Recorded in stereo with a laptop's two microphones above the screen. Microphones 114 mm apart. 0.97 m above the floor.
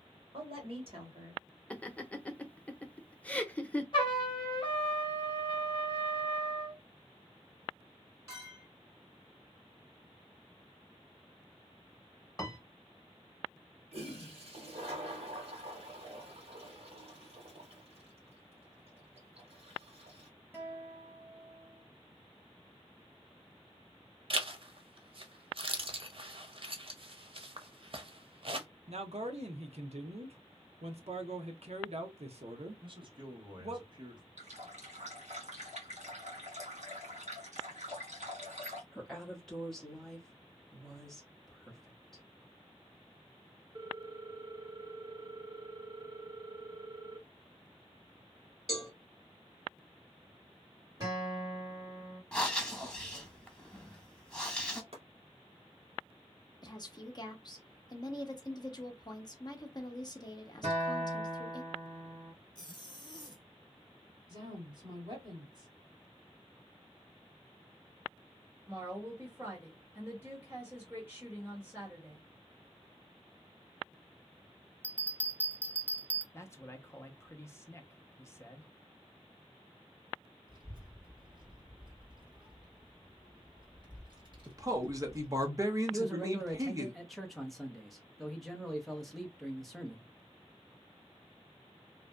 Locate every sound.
0.3 s a woman speaking: 55° right (ahead or behind), 1.4 m
1.7 s laughter: 10° left (ahead or behind), 0.6 m
3.9 s a trumpet: 45° left (ahead or behind), 0.6 m
8.3 s a clink: 25° right (ahead or behind), 1.4 m
12.4 s a piano: 30° left (ahead or behind), 0.8 m
13.9 s a toilet flushing: 55° right (ahead or behind), 1.4 m
20.5 s a guitar: 15° right (ahead or behind), 0.8 m
24.3 s a zipper: 50° right (ahead or behind), 0.5 m
28.9 s a man speaking: 65° right (ahead or behind), 0.6 m
32.8 s a man speaking: 45° right (ahead or behind), 1.0 m
34.4 s a running tap: 85° right, 1.3 m
38.9 s a woman speaking: 5° left (ahead or behind), 0.9 m
43.8 s a ringtone: 30° right (ahead or behind), 0.5 m
48.7 s a cowbell: centre (ahead or behind), 1.0 m
51.0 s a guitar: 30° right (ahead or behind), 1.6 m
52.3 s breathing: 10° left (ahead or behind), 0.8 m
54.9 s chopping: 55° right (ahead or behind), 1.0 m
56.6 s a woman speaking: 35° left (ahead or behind), 0.6 m
60.6 s a guitar: 65° right (ahead or behind), 1.6 m
62.5 s a zipper: 40° left (ahead or behind), 0.6 m
64.3 s a woman speaking: 35° right (ahead or behind), 1.8 m
68.7 s a woman speaking: 15° right (ahead or behind), 1.4 m
74.8 s a bell: 15° left (ahead or behind), 0.5 m
76.3 s a man speaking: 20° left (ahead or behind), 0.5 m
80.5 s a child speaking: 40° right (ahead or behind), 1.6 m
84.5 s a man speaking: 30° right (ahead or behind), 0.6 m
85.9 s a man speaking: centre (ahead or behind), 0.6 m